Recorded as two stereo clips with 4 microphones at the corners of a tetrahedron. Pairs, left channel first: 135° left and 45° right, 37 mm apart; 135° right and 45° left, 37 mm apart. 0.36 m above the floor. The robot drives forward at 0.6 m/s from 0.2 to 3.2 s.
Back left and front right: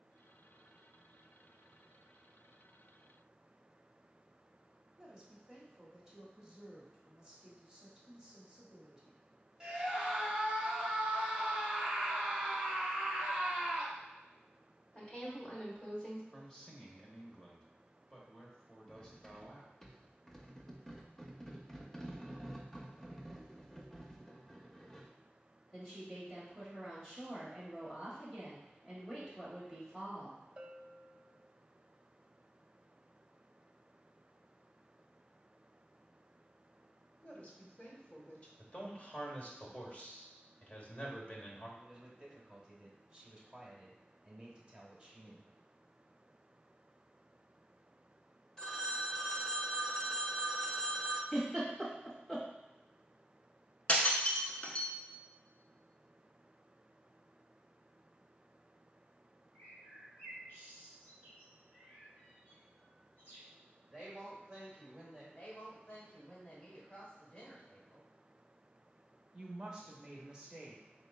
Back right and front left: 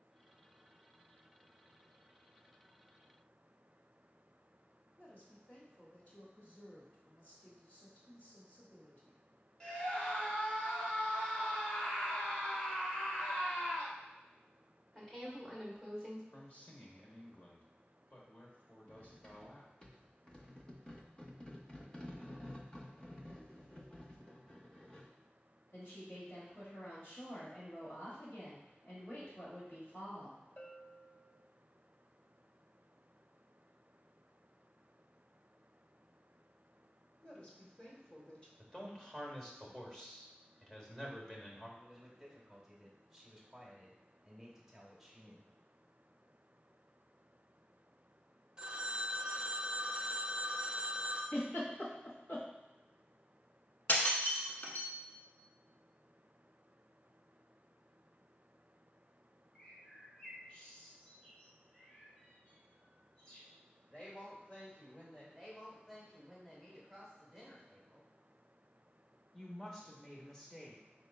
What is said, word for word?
Let us be thankful that you are preserved from a state of such insensibility. An ample and imposing from singing in England, but wherefore dost thou act? Then she bade them put her on shore, and row off again, and wait what would befall. Let us be thankful that you... But don't harness the horse. It has never been in harness. It was with difficulty that she was quieted, and made to tell what she knew. They won't thank you when they... They won't thank you when they meet across the dinner table. You must have made a mistake.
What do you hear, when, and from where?
5.0 s a woman speaking: 115° right, 1.2 m
9.6 s a scream: 100° right, 1.2 m
14.9 s a woman speaking: 165° left, 1.2 m
16.3 s a man speaking: 155° right, 1.0 m
18.9 s cutlery clinking: 160° right, 0.6 m
25.7 s a woman speaking: 145° right, 1.4 m
30.6 s a bell: 100° right, 0.6 m
37.2 s a woman speaking: 175° left, 1.1 m
38.6 s a man speaking: 150° left, 1.0 m
41.8 s a man speaking: 30° right, 0.8 m
48.6 s a phone ringing: 65° left, 0.6 m
51.3 s a giggle: 145° right, 1.1 m
53.9 s breaking glass: 170° right, 0.7 m
59.5 s a bird: 175° left, 1.5 m
63.9 s a woman speaking: 115° right, 1.6 m
65.3 s a woman speaking: 135° left, 1.0 m
69.3 s a woman speaking: 65° right, 0.9 m